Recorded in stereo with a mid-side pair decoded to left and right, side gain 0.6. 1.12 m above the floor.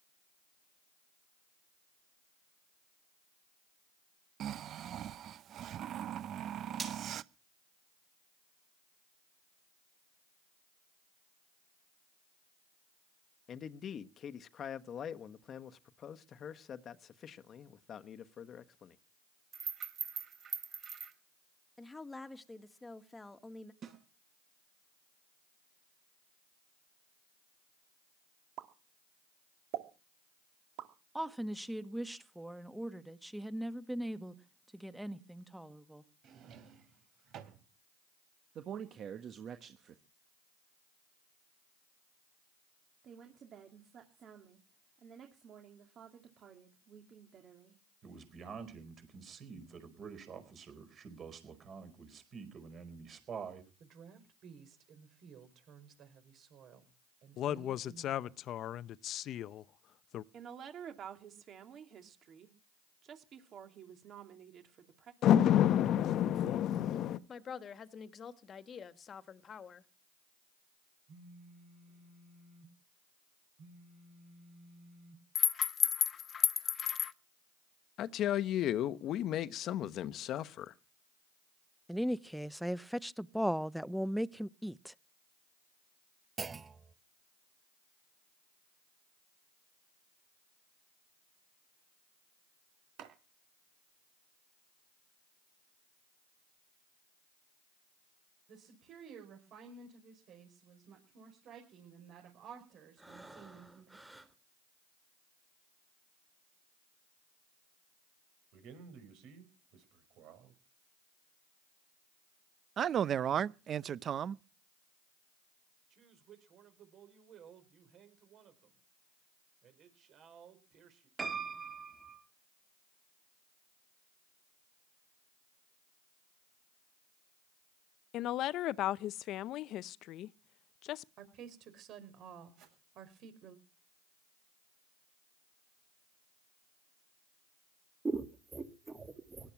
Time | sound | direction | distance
4.4 | snoring | 50° right | 0.7 m
6.8 | frying | 30° right | 4.5 m
13.5 | a man speaking | 40° left | 1.1 m
19.5 | a rattle | 45° right | 3 m
21.8 | a woman speaking | 15° left | 1.7 m
23.8 | a snare drum | 45° right | 6 m
28.6 | a pop | 70° right | 2.5 m
31.1 | a woman speaking | 5° right | 1.6 m
36.2 | a drawer | 55° right | 3.5 m
38.5 | a man speaking | 50° right | 1.4 m
43.0 | a woman speaking | 50° right | 2.5 m
48.0 | a man speaking | 40° right | 5 m
53.8 | a woman speaking | 55° right | 5.5 m
57.4 | a man speaking | 55° left | 0.7 m
60.3 | a woman speaking | 50° right | 3 m
65.2 | a door slam | 55° left | 0.8 m
67.3 | a woman speaking | 35° left | 1.5 m
71.1 | a phone buzzing | 55° right | 5 m
75.3 | a rattle | 40° left | 0.9 m
78.0 | a woman speaking | 55° left | 0.9 m
81.9 | a woman speaking | straight ahead | 0.7 m
86.4 | a clunk | 25° right | 0.9 m
93.0 | chopping | 70° right | 3.5 m
98.5 | a woman speaking | 55° right | 5.5 m
103.0 | breathing | 5° right | 3.5 m
108.5 | a man speaking | 70° right | 5 m
112.8 | a man speaking | 45° right | 0.6 m
115.9 | a man speaking | 50° right | 4.5 m
121.2 | a piano | 25° right | 4.5 m
128.1 | a woman speaking | 60° left | 0.7 m
131.2 | a woman speaking | 60° right | 4 m
132.6 | a whoosh | 65° right | 7.5 m
138.1 | scissors | 20° right | 2.5 m